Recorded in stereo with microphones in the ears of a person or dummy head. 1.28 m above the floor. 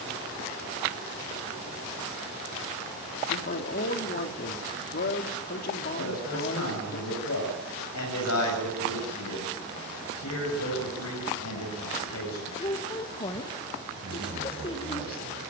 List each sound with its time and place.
3.3 s a man speaking: 50° left (ahead or behind), 2.5 m
6.0 s a man speaking: 85° left, 7 m
12.6 s a woman speaking: 25° left (ahead or behind), 1.6 m
14.0 s a man speaking: 35° right (ahead or behind), 9.5 m